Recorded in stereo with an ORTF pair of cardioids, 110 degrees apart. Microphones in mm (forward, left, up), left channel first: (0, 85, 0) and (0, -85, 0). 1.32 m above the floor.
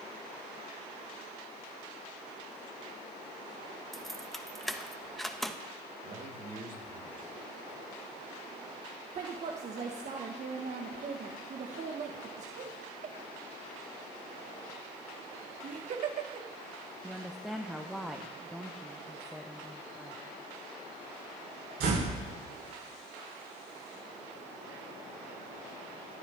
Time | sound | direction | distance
3.9 | keys jangling | straight ahead | 1.1 m
6.0 | a man speaking | 50° right | 7 m
9.2 | a woman speaking | 45° right | 1.7 m
12.6 | laughter | 50° right | 2.5 m
17.0 | a woman speaking | straight ahead | 1.0 m
21.8 | a door slam | 65° right | 9.5 m